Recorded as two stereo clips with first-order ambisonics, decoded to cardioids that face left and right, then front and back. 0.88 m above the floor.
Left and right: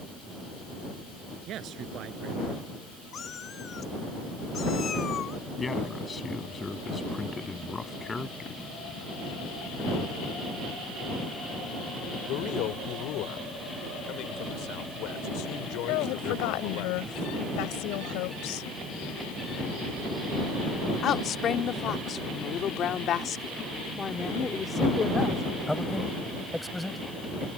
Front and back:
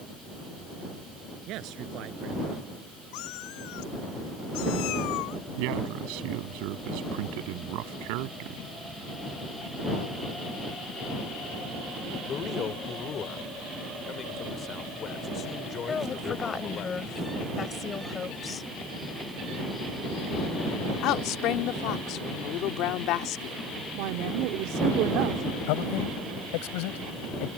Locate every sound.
1.5 s a man speaking: 140° right
3.1 s a cat meowing: 25° left
5.6 s a man speaking: 165° left
12.3 s a man speaking: 60° left
15.9 s a woman speaking: 70° left
21.0 s a woman speaking: 35° left
24.0 s a woman speaking: 160° left
25.7 s a man speaking: straight ahead